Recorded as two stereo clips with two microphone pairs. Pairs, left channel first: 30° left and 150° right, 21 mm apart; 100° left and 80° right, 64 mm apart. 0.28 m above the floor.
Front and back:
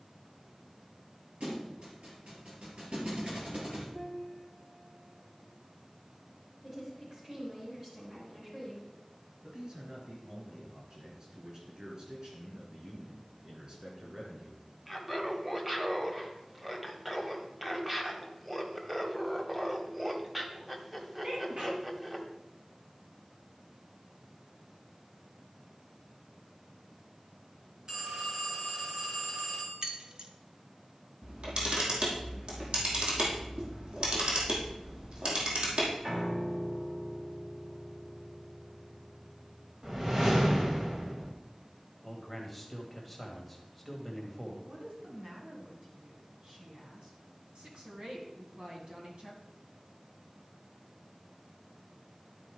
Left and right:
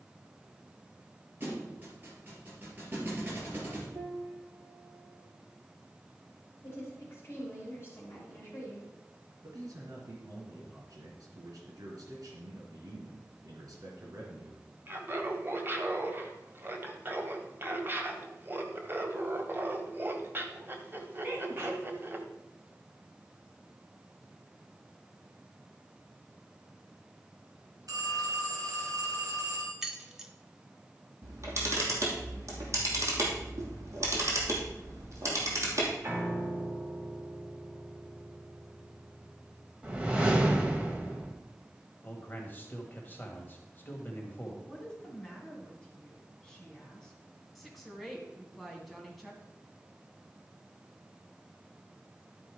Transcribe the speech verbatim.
It is extremely interesting. I can assure you. But these are not the only objects to which the jurisdiction of the Union in respect to revenue. I better watch out. I can come and get you whenever I want. Old Grannis still kept silence, still bending forward. What is the matter with you? She asked. Six or eight, replied Johnny Chuck.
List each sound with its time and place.
1.4 s a thud: 140° right, 3 m
4.0 s a piano: 115° right, 2 m
6.6 s a woman speaking: 145° left, 3.5 m
9.4 s a man speaking: 100° right, 4 m
14.9 s laughter: 75° right, 1.2 m
21.2 s a sneeze: 125° right, 3 m
27.9 s a phone ringing: 100° right, 3 m
29.8 s keys jangling: 155° right, 0.7 m
31.2 s a camera shutter: 125° right, 2.5 m
36.0 s a piano: 120° right, 2 m
39.8 s a whoosh: 135° right, 1.3 m
42.0 s a man speaking: 125° left, 1.4 m
44.6 s a woman speaking: 175° left, 3 m
47.5 s a woman speaking: 170° right, 2 m